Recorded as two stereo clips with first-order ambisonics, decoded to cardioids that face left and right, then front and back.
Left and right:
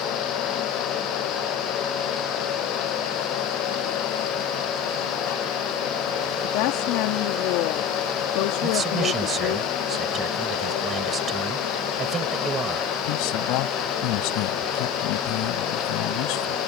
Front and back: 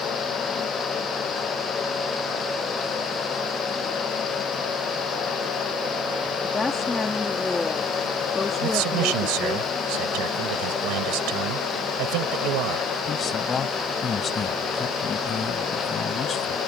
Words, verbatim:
Last man in the war. What's your mission, sir? Said Turkey with his blandest tone. I think that you are. Yes, sir. I understand. Captain Payne will be very useful.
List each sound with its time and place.
6.4 s a woman speaking: 80° left
8.6 s a man speaking: 160° right
13.1 s a man speaking: 70° left